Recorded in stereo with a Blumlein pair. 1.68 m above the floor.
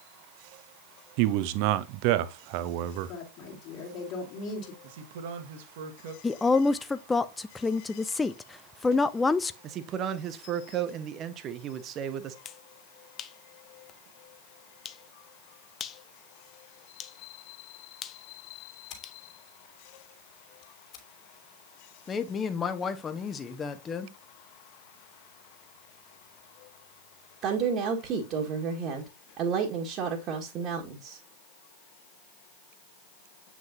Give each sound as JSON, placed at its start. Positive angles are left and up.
{"t": 1.2, "sound": "a man speaking", "azimuth_deg": -45, "distance_m": 0.8}
{"t": 3.1, "sound": "a woman speaking", "azimuth_deg": 45, "distance_m": 3.5}
{"t": 4.8, "sound": "a man speaking", "azimuth_deg": -55, "distance_m": 1.6}
{"t": 6.2, "sound": "a woman speaking", "azimuth_deg": 10, "distance_m": 0.5}
{"t": 9.6, "sound": "a man speaking", "azimuth_deg": -30, "distance_m": 1.2}
{"t": 12.4, "sound": "a finger snap", "azimuth_deg": 25, "distance_m": 0.8}
{"t": 18.9, "sound": "scissors", "azimuth_deg": 40, "distance_m": 3.5}
{"t": 22.1, "sound": "a woman speaking", "azimuth_deg": 20, "distance_m": 1.3}
{"t": 27.4, "sound": "a woman speaking", "azimuth_deg": -35, "distance_m": 1.8}